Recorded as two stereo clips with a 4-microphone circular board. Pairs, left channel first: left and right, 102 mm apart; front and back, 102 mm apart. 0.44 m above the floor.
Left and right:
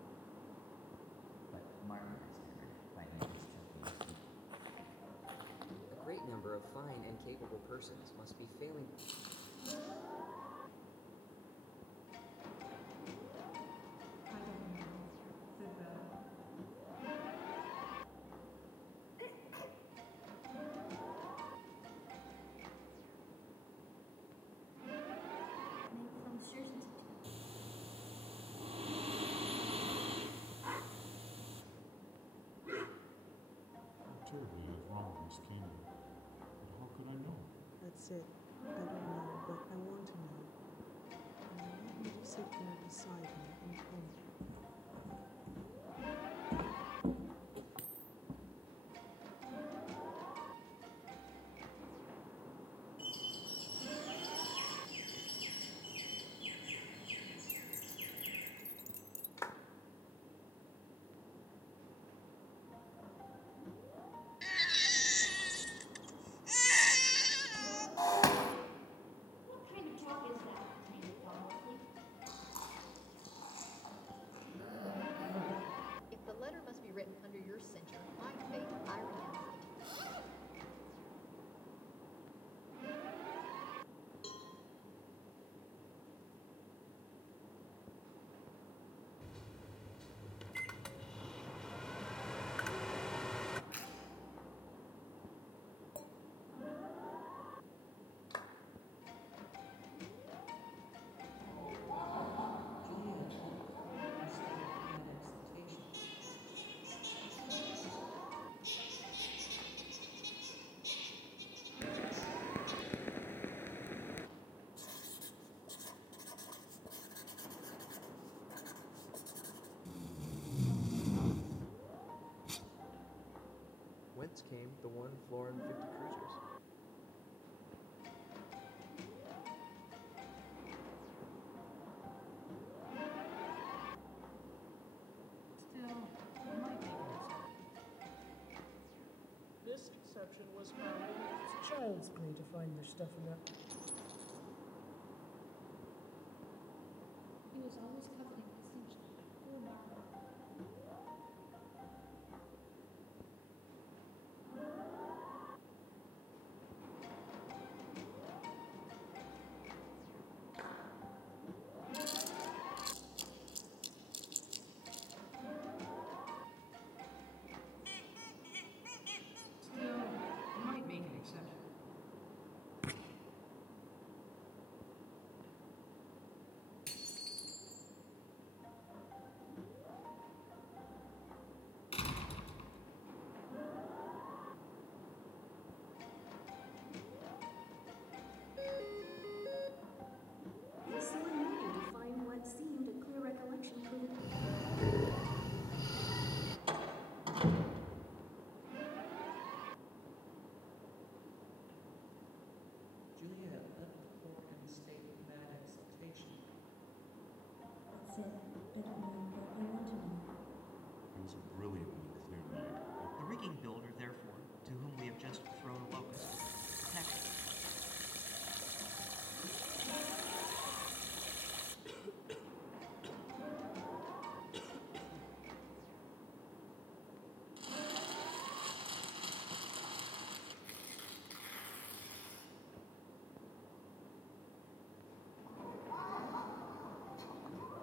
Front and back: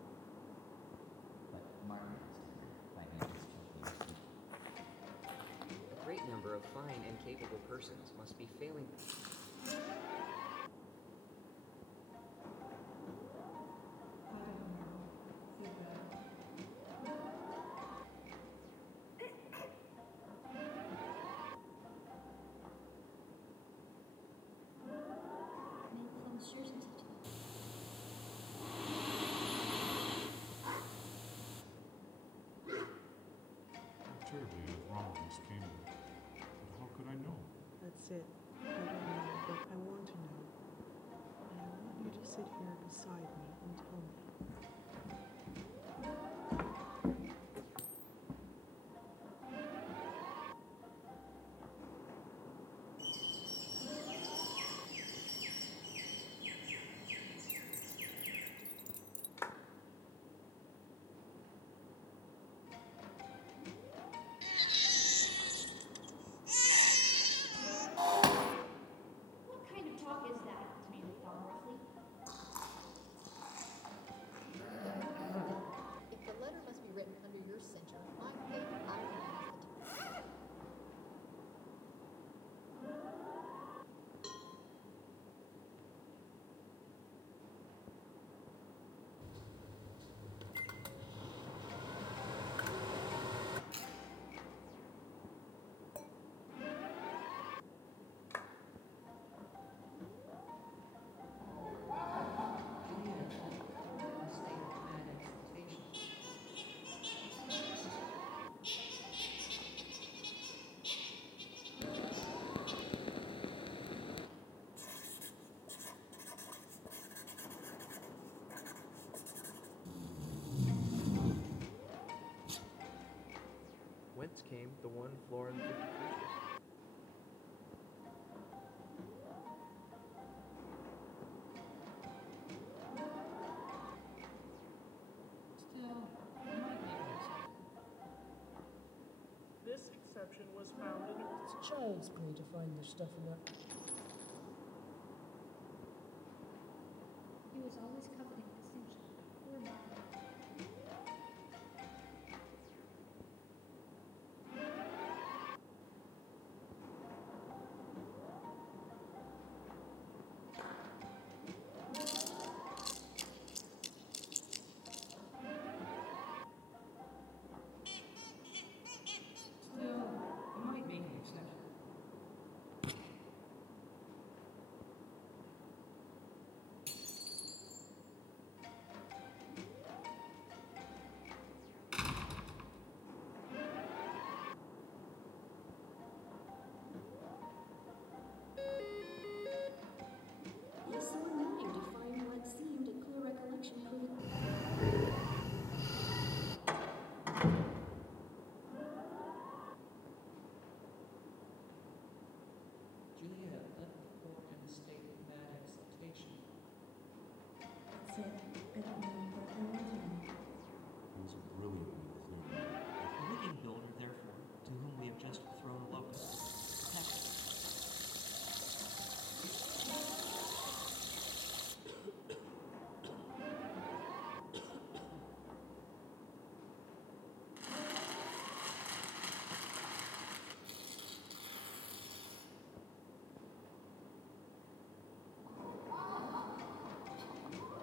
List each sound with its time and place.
1.5 s a man speaking: 35° left, 3 m
3.2 s footsteps: 60° right, 1.7 m; by 5.7 s 40° right, 3 m
5.9 s a man speaking: 110° left, 1.6 m
9.0 s tearing paper: 115° left, 4 m
14.3 s a woman speaking: 15° left, 5.5 m
19.2 s a sneeze: 50° left, 1.8 m
25.9 s a woman speaking: 155° left, 3.5 m
27.2 s breathing: 90° right, 3 m
30.6 s a whoosh: 150° right, 1.5 m
34.1 s a man speaking: 85° right, 3 m
37.8 s a woman speaking: 115° left, 0.9 m
44.4 s footsteps: 60° right, 2 m; by 48.5 s 120° right, 3 m
47.8 s a dropped coin: 20° right, 0.6 m
53.0 s a bird: 120° left, 3.5 m
57.5 s keys jangling: 145° right, 0.9 m
59.4 s a clap: 50° left, 1.1 m
64.4 s a baby crying: 175° left, 1.1 m
68.0 s breaking glass: 140° left, 1.8 m
69.5 s a woman speaking: 85° left, 9 m
72.3 s chewing: 70° left, 5.5 m
74.6 s a cough: 50° right, 6 m
76.1 s a woman speaking: 170° left, 2 m
79.8 s a zipper: 65° right, 2 m
84.2 s a cowbell: 100° left, 3 m
89.2 s a microwave: 175° left, 1.1 m
93.7 s a camera shutter: 165° left, 5.5 m
96.0 s a clink: 100° left, 1.4 m
98.3 s a clap: 60° left, 1.5 m
101.4 s laughter: 85° left, 3.5 m
102.8 s a woman speaking: 100° left, 9 m
105.9 s a squeak: 35° right, 8 m
111.8 s a pop: 25° left, 1.4 m
114.8 s writing: 60° left, 1.6 m
119.8 s tape being pulled: straight behind, 0.6 m
124.2 s a man speaking: 65° left, 1.1 m
135.6 s a man speaking: 155° right, 3 m
139.6 s a woman speaking: 60° right, 1.9 m
141.4 s a woman speaking: 155° left, 1.7 m
143.5 s a dropped coin: 75° right, 3.5 m
147.5 s a woman speaking: 60° right, 7.5 m
160.5 s a clap: 5° right, 8.5 m
161.9 s chewing: 80° right, 2 m
167.8 s a squeak: 25° left, 1.6 m
169.6 s a man speaking: 5° right, 5.5 m
172.8 s writing: 155° right, 1.7 m
176.9 s dishes clattering: 175° left, 5 m
181.9 s a door slam: 100° left, 2.5 m
188.6 s a doorbell: 80° right, 1.5 m
190.9 s a woman speaking: 155° right, 4.5 m
194.2 s breathing: 50° left, 0.5 m
196.7 s a door slam: 110° right, 3.5 m
203.2 s a woman speaking: 35° right, 8.5 m
207.9 s a woman speaking: 115° left, 6.5 m
211.1 s a man speaking: 175° right, 4 m
213.2 s a man speaking: 5° right, 2.5 m
216.1 s a running tap: 155° right, 1.1 m
221.8 s a cough: 175° left, 1.1 m
227.6 s crumpling: 105° right, 3.5 m
230.6 s tearing paper: 165° left, 5 m
235.5 s laughter: 140° left, 4.5 m